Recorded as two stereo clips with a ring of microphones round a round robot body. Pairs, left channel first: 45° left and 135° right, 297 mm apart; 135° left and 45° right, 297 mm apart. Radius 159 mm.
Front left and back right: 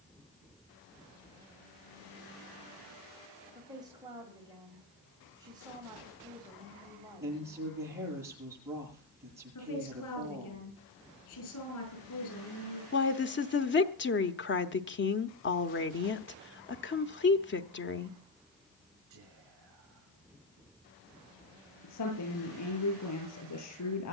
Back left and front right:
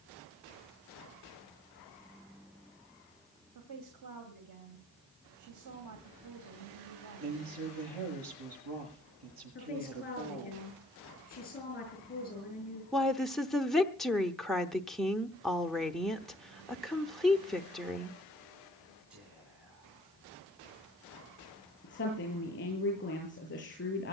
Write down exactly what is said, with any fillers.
Her face clouded again. She saw my proposal moving away. Then Sir Gaheris was wroth that Sir Kay had fallen. She saw my proposal moving away. Why, this is a victory, cried the king, all radiant. A complete victory. Something in the angry glance of the shrewd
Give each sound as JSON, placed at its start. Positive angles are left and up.
{"t": 3.5, "sound": "a woman speaking", "azimuth_deg": -60, "distance_m": 3.0}
{"t": 7.2, "sound": "a woman speaking", "azimuth_deg": -55, "distance_m": 9.0}
{"t": 9.6, "sound": "a woman speaking", "azimuth_deg": 75, "distance_m": 9.0}
{"t": 12.9, "sound": "a woman speaking", "azimuth_deg": 45, "distance_m": 1.0}
{"t": 19.1, "sound": "whispering", "azimuth_deg": -90, "distance_m": 5.5}
{"t": 21.8, "sound": "a woman speaking", "azimuth_deg": 80, "distance_m": 9.5}